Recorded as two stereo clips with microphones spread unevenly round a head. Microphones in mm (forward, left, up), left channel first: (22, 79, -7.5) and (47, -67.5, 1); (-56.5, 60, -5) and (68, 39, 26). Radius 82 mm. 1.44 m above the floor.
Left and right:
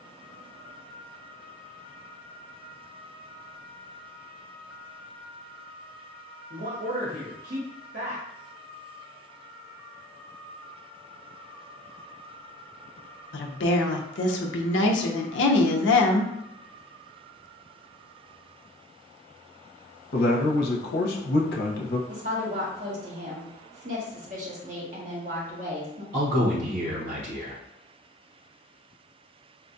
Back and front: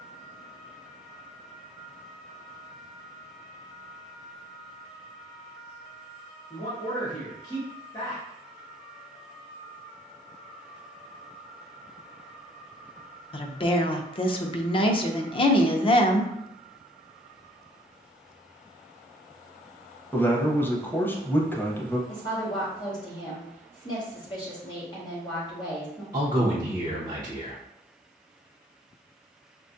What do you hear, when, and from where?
6.5 s a man speaking: 125° right, 1.2 m
13.3 s a woman speaking: 120° left, 0.6 m
20.1 s a man speaking: 90° left, 0.8 m
22.1 s a woman speaking: 130° right, 1.1 m
26.1 s a man speaking: 75° right, 1.0 m